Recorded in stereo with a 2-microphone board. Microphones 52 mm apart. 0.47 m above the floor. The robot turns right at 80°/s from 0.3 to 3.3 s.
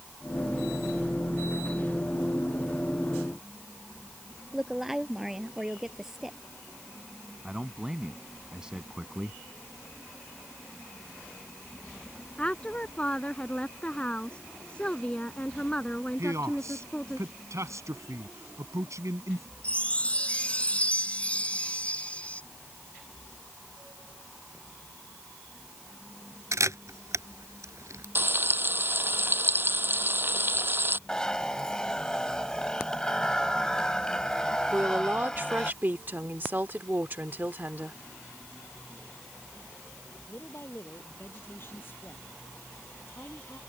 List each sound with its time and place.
4.5 s a woman speaking: 5° right (ahead or behind)
7.4 s a man speaking: 15° right (ahead or behind)
12.4 s a woman speaking: 20° left (ahead or behind)
16.2 s a man speaking: 75° right (ahead or behind)
19.6 s a chime: 25° left (ahead or behind)
26.5 s a camera shutter: 75° right (ahead or behind)
28.1 s frying: 45° right (ahead or behind)
31.1 s a zipper: 15° left (ahead or behind)
34.7 s a woman speaking: 40° right (ahead or behind)
40.3 s a woman speaking: 45° left (ahead or behind)